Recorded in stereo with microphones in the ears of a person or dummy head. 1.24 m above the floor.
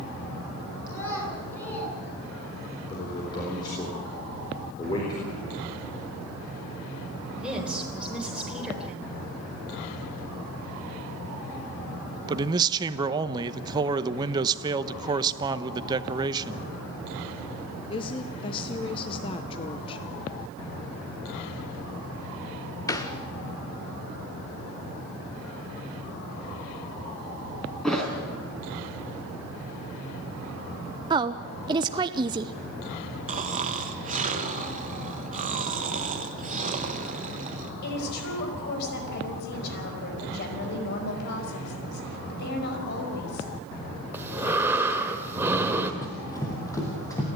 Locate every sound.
0.9 s a child speaking: 15° left (ahead or behind), 8 m; by 2.8 s centre (ahead or behind), 10 m
2.9 s a man speaking: 25° left (ahead or behind), 4.5 m
7.3 s a woman speaking: 5° right (ahead or behind), 4 m
12.3 s a man speaking: 25° right (ahead or behind), 0.9 m
17.9 s a woman speaking: 25° left (ahead or behind), 0.8 m
22.9 s a thud: 20° left (ahead or behind), 1.4 m
27.8 s a thud: 5° left (ahead or behind), 4 m
31.1 s a woman speaking: 25° right (ahead or behind), 0.6 m
33.3 s snoring: 40° right (ahead or behind), 1.2 m
37.8 s a woman speaking: 60° left (ahead or behind), 5 m
44.1 s breathing: 15° right (ahead or behind), 1.7 m
46.0 s running footsteps: 20° left (ahead or behind), 2.5 m